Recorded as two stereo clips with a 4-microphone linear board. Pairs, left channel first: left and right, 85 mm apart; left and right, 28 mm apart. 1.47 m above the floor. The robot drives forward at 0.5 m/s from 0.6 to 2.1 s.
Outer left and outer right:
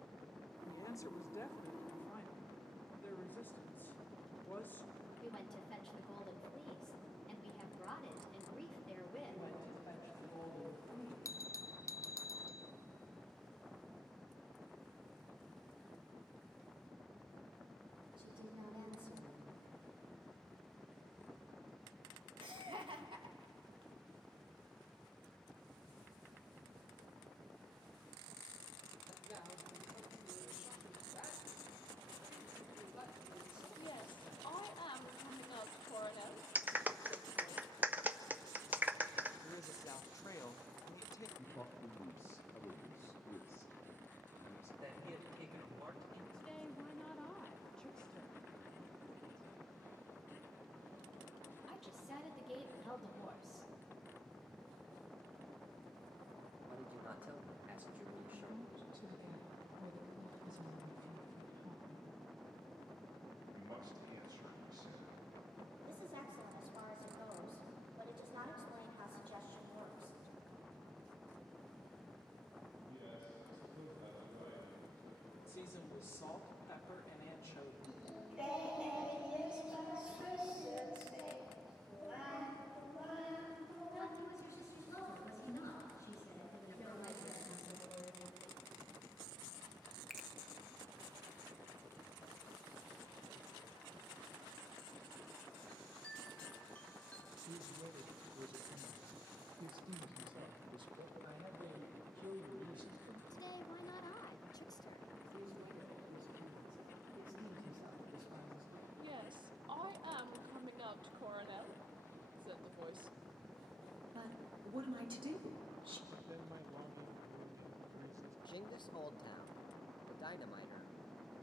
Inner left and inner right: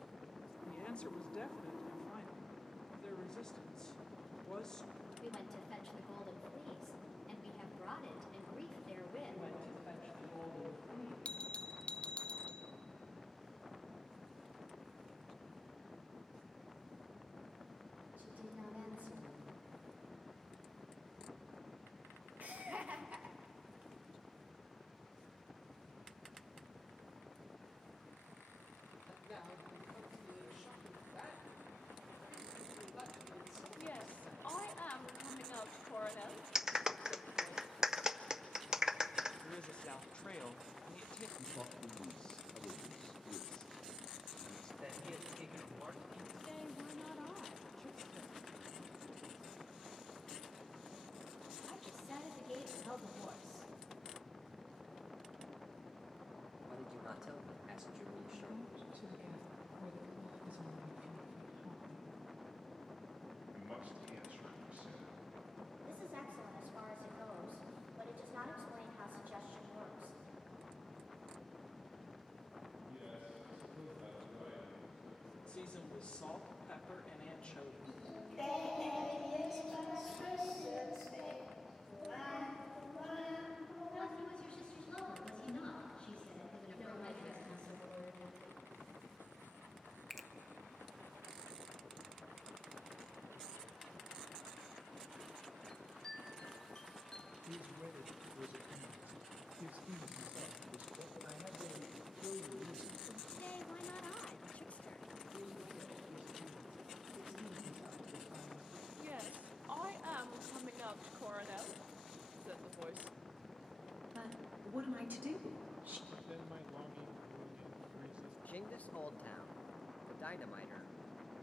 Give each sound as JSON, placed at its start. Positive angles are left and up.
{"t": 0.7, "sound": "a woman speaking", "side_deg": 50, "distance_m": 0.6}
{"t": 5.2, "sound": "a woman speaking", "side_deg": 10, "distance_m": 3.0}
{"t": 9.2, "sound": "a woman speaking", "side_deg": 45, "distance_m": 4.0}
{"t": 11.2, "sound": "a bell", "side_deg": 35, "distance_m": 0.5}
{"t": 18.2, "sound": "a woman speaking", "side_deg": -85, "distance_m": 9.5}
{"t": 22.4, "sound": "laughter", "side_deg": -80, "distance_m": 1.8}
{"t": 29.1, "sound": "a man speaking", "side_deg": -10, "distance_m": 5.0}
{"t": 33.8, "sound": "a woman speaking", "side_deg": 70, "distance_m": 1.2}
{"t": 36.5, "sound": "a clap", "side_deg": -20, "distance_m": 0.7}
{"t": 39.4, "sound": "a man speaking", "side_deg": 40, "distance_m": 0.7}
{"t": 41.4, "sound": "a man speaking", "side_deg": 30, "distance_m": 1.0}
{"t": 44.8, "sound": "a man speaking", "side_deg": -50, "distance_m": 4.5}
{"t": 46.3, "sound": "a woman speaking", "side_deg": 10, "distance_m": 0.5}
{"t": 51.7, "sound": "a woman speaking", "side_deg": 0, "distance_m": 3.0}
{"t": 56.7, "sound": "a man speaking", "side_deg": -20, "distance_m": 2.5}
{"t": 58.3, "sound": "a woman speaking", "side_deg": -70, "distance_m": 8.0}
{"t": 63.5, "sound": "a man speaking", "side_deg": -55, "distance_m": 6.5}
{"t": 65.9, "sound": "a woman speaking", "side_deg": -85, "distance_m": 8.5}
{"t": 72.9, "sound": "a man speaking", "side_deg": -75, "distance_m": 10.0}
{"t": 75.5, "sound": "a woman speaking", "side_deg": 35, "distance_m": 3.5}
{"t": 77.8, "sound": "singing", "side_deg": -10, "distance_m": 6.0}
{"t": 84.2, "sound": "a woman speaking", "side_deg": 40, "distance_m": 10.0}
{"t": 86.8, "sound": "a woman speaking", "side_deg": 20, "distance_m": 5.0}
{"t": 90.1, "sound": "a finger snap", "side_deg": 0, "distance_m": 0.7}
{"t": 95.7, "sound": "a chime", "side_deg": 15, "distance_m": 1.0}
{"t": 97.5, "sound": "a man speaking", "side_deg": -75, "distance_m": 1.9}
{"t": 101.0, "sound": "a man speaking", "side_deg": -85, "distance_m": 5.5}
{"t": 103.3, "sound": "a woman speaking", "side_deg": 50, "distance_m": 0.7}
{"t": 105.3, "sound": "a man speaking", "side_deg": -80, "distance_m": 4.5}
{"t": 109.0, "sound": "a woman speaking", "side_deg": -70, "distance_m": 0.8}
{"t": 114.1, "sound": "a woman speaking", "side_deg": -80, "distance_m": 2.5}
{"t": 116.1, "sound": "a man speaking", "side_deg": -40, "distance_m": 0.8}
{"t": 118.5, "sound": "a man speaking", "side_deg": 60, "distance_m": 0.6}